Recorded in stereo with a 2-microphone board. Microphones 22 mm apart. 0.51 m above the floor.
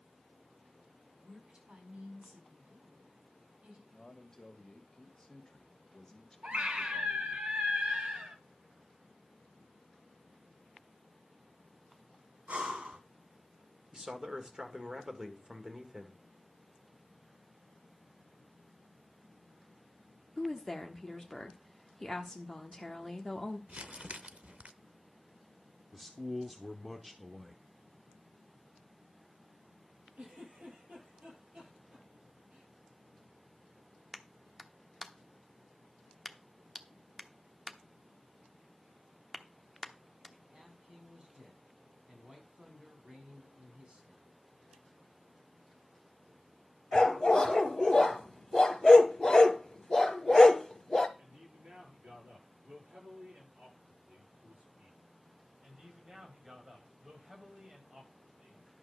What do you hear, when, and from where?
1.2 s a woman speaking: 70° right (ahead or behind), 4.5 m
3.9 s a man speaking: 25° left (ahead or behind), 1.8 m
6.4 s a scream: 70° right (ahead or behind), 3 m
12.5 s breathing: 85° right, 1.6 m
13.9 s a man speaking: 40° right (ahead or behind), 1.7 m
20.4 s a woman speaking: 15° left (ahead or behind), 1.0 m
23.7 s crumpling: 80° right, 0.5 m
25.9 s a man speaking: 5° left (ahead or behind), 0.9 m
30.2 s a giggle: 75° right (ahead or behind), 8.5 m
34.1 s a clap: 10° right (ahead or behind), 0.8 m
40.5 s a man speaking: 45° right (ahead or behind), 4 m
46.9 s a dog barking: 40° left (ahead or behind), 1.1 m
51.2 s a man speaking: 65° right (ahead or behind), 7.5 m
55.6 s a man speaking: 35° right (ahead or behind), 3 m